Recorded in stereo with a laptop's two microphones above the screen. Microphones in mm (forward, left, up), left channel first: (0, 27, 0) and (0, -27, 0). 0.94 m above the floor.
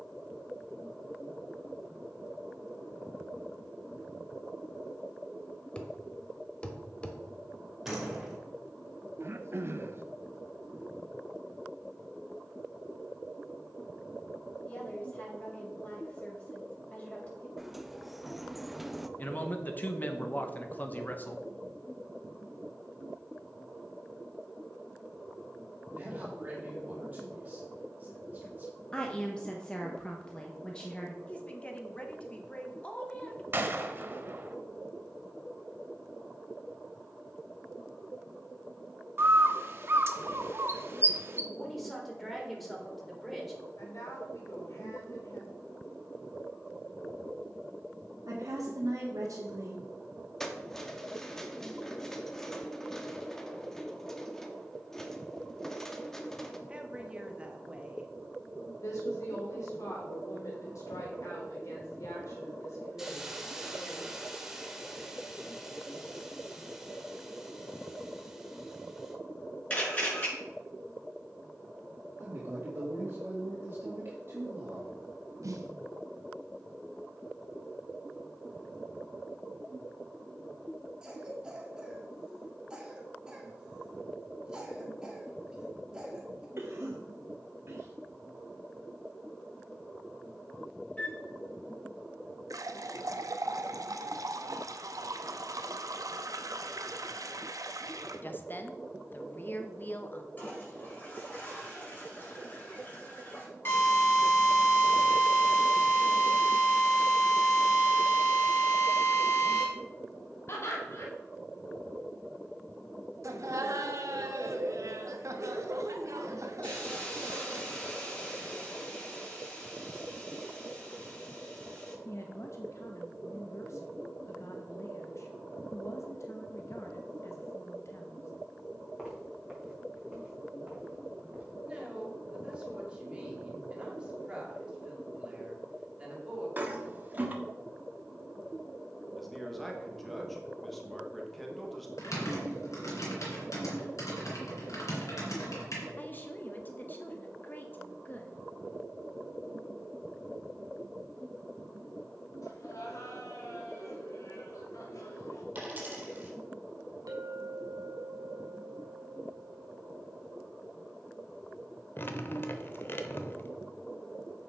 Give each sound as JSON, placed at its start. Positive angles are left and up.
{"t": 5.8, "sound": "a thud", "side_deg": 20, "distance_m": 0.8}
{"t": 7.8, "sound": "a door slam", "side_deg": -5, "distance_m": 2.5}
{"t": 9.2, "sound": "throat clearing", "side_deg": -45, "distance_m": 0.5}
{"t": 14.7, "sound": "a woman speaking", "side_deg": 20, "distance_m": 5.0}
{"t": 17.6, "sound": "a sliding door", "side_deg": -5, "distance_m": 0.6}
{"t": 19.2, "sound": "a man speaking", "side_deg": 30, "distance_m": 0.9}
{"t": 25.9, "sound": "a man speaking", "side_deg": -25, "distance_m": 2.5}
{"t": 28.9, "sound": "a woman speaking", "side_deg": 15, "distance_m": 0.9}
{"t": 31.3, "sound": "a woman speaking", "side_deg": 25, "distance_m": 1.0}
{"t": 33.5, "sound": "a gunshot", "side_deg": -40, "distance_m": 0.8}
{"t": 39.2, "sound": "a bird", "side_deg": -45, "distance_m": 0.9}
{"t": 41.5, "sound": "a woman speaking", "side_deg": 0, "distance_m": 3.5}
{"t": 43.8, "sound": "a woman speaking", "side_deg": 65, "distance_m": 3.0}
{"t": 48.3, "sound": "a woman speaking", "side_deg": -75, "distance_m": 1.5}
{"t": 50.4, "sound": "keys jangling", "side_deg": 5, "distance_m": 1.1}
{"t": 56.7, "sound": "a woman speaking", "side_deg": -20, "distance_m": 0.9}
{"t": 58.8, "sound": "a woman speaking", "side_deg": 75, "distance_m": 3.0}
{"t": 63.0, "sound": "a hiss", "side_deg": -10, "distance_m": 1.6}
{"t": 69.7, "sound": "a camera shutter", "side_deg": 20, "distance_m": 4.5}
{"t": 72.2, "sound": "a man speaking", "side_deg": -45, "distance_m": 2.0}
{"t": 75.4, "sound": "a snare drum", "side_deg": -70, "distance_m": 0.7}
{"t": 81.0, "sound": "a cough", "side_deg": -10, "distance_m": 1.8}
{"t": 86.6, "sound": "a cough", "side_deg": -50, "distance_m": 1.1}
{"t": 91.0, "sound": "a flute", "side_deg": 25, "distance_m": 0.9}
{"t": 92.5, "sound": "a running tap", "side_deg": -80, "distance_m": 0.6}
{"t": 98.2, "sound": "a woman speaking", "side_deg": 35, "distance_m": 0.7}
{"t": 100.4, "sound": "a toilet flushing", "side_deg": 30, "distance_m": 4.0}
{"t": 103.7, "sound": "a drill", "side_deg": 45, "distance_m": 2.5}
{"t": 110.5, "sound": "laughter", "side_deg": 50, "distance_m": 2.0}
{"t": 113.2, "sound": "laughter", "side_deg": -65, "distance_m": 1.0}
{"t": 116.6, "sound": "a hiss", "side_deg": 20, "distance_m": 3.5}
{"t": 122.0, "sound": "a woman speaking", "side_deg": 55, "distance_m": 0.9}
{"t": 129.0, "sound": "footsteps", "side_deg": 0, "distance_m": 4.5}
{"t": 131.6, "sound": "a woman speaking", "side_deg": -15, "distance_m": 2.0}
{"t": 136.6, "sound": "a toilet flushing", "side_deg": -35, "distance_m": 1.2}
{"t": 139.2, "sound": "a man speaking", "side_deg": 5, "distance_m": 1.3}
{"t": 142.0, "sound": "typing on a keyboard", "side_deg": 65, "distance_m": 3.0}
{"t": 146.0, "sound": "a woman speaking", "side_deg": 35, "distance_m": 1.0}
{"t": 152.4, "sound": "laughter", "side_deg": 70, "distance_m": 2.5}
{"t": 155.6, "sound": "a dropped coin", "side_deg": -30, "distance_m": 4.0}
{"t": 157.1, "sound": "a clink", "side_deg": -80, "distance_m": 1.5}
{"t": 162.0, "sound": "dripping", "side_deg": 40, "distance_m": 0.8}